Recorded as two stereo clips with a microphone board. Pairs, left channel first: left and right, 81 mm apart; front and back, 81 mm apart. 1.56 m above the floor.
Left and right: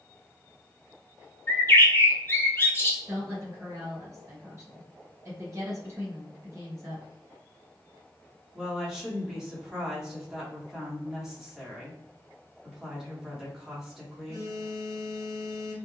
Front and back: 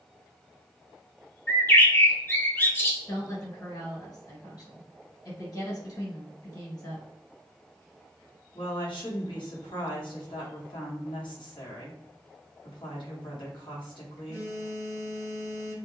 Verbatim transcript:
Don't let them corral us, I caution. If they get us between them, the game's up. Well, I shouldn't be surprised if that were found necessary, replied her brother caustically.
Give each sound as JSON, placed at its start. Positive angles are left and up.
{"t": 1.5, "sound": "a bird", "azimuth_deg": 50, "distance_m": 0.6}
{"t": 3.1, "sound": "a woman speaking", "azimuth_deg": -40, "distance_m": 1.6}
{"t": 8.6, "sound": "a woman speaking", "azimuth_deg": -5, "distance_m": 1.2}
{"t": 14.3, "sound": "a phone buzzing", "azimuth_deg": -35, "distance_m": 1.6}